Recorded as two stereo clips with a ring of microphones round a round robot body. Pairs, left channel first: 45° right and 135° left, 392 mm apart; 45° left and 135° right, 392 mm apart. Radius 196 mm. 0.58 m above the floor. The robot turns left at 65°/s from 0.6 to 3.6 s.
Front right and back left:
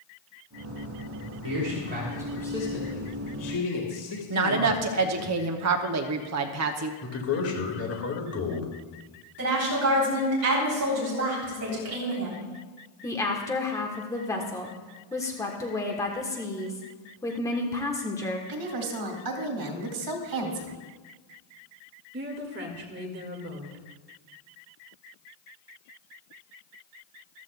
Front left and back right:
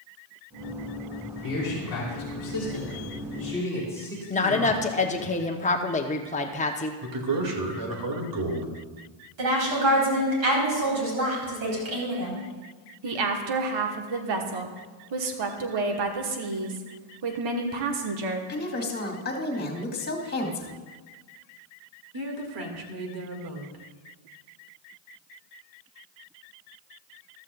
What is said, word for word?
Here she practiced persistently, shooting at sixty. Not enough to educate him properly, replied Patsy. But the grocer had a heart of gold. The National Guardsmen and the soldiers laughed as they took aim at him. The after half of the vessel was swept away by the seas, with many passengers. I never saw an ugly man look so handsome. Here the French made their abode.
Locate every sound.
1.4 s a man speaking: 105° left, 3 m; by 5.3 s 35° right, 3 m
4.3 s a woman speaking: 110° left, 0.9 m
7.0 s a man speaking: 100° right, 2.5 m
9.4 s a woman speaking: 175° right, 4 m
13.0 s a woman speaking: 125° right, 1.3 m
18.5 s a woman speaking: 110° left, 2.0 m
22.1 s a woman speaking: 165° right, 2.0 m